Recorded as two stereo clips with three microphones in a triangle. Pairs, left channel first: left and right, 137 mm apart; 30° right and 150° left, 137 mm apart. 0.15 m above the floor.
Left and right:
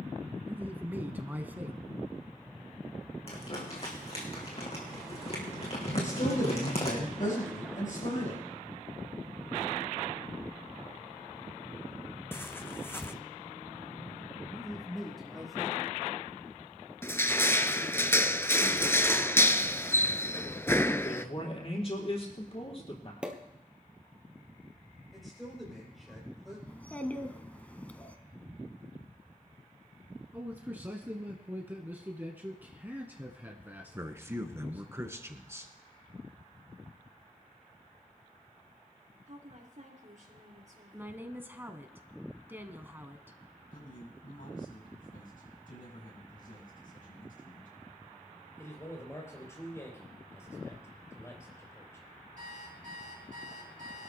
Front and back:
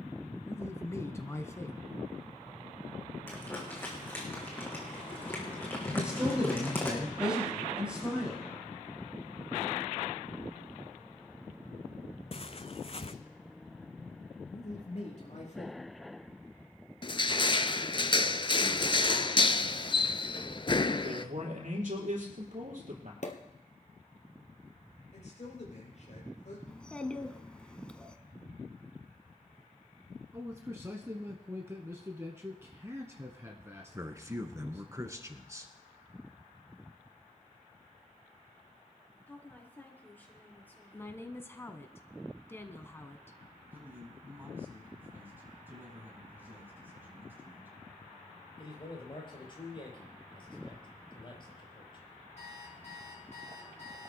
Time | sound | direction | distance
0.5 | a man speaking | 40° right | 1.0 m
3.3 | crumpling | 45° left | 3.5 m
5.9 | a man speaking | 70° left | 6.5 m
12.3 | footsteps | 15° left | 0.7 m
14.5 | a man speaking | straight ahead | 3 m
17.0 | crushing | 15° left | 0.6 m
21.0 | a man speaking | 135° left | 4 m
23.2 | a pop | 10° right | 1.8 m
25.1 | a man speaking | straight ahead | 4.5 m
26.7 | a child speaking | 35° left | 0.7 m
30.3 | a man speaking | 155° right | 1.2 m
34.0 | a man speaking | 150° right | 1.5 m
39.3 | a woman speaking | 105° right | 3.5 m
40.9 | a woman speaking | 50° right | 1.0 m
43.7 | a man speaking | 75° left | 8.5 m
48.6 | a man speaking | 20° left | 4 m
52.4 | an alarm clock | 65° right | 4.5 m